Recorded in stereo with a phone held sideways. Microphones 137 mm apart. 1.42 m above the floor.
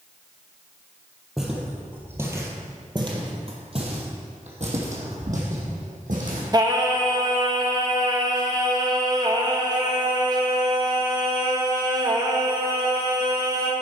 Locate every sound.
1.4 s footsteps: centre (ahead or behind), 2 m; by 6.4 s 65° right (ahead or behind), 3.5 m
6.5 s singing: 30° right (ahead or behind), 1.3 m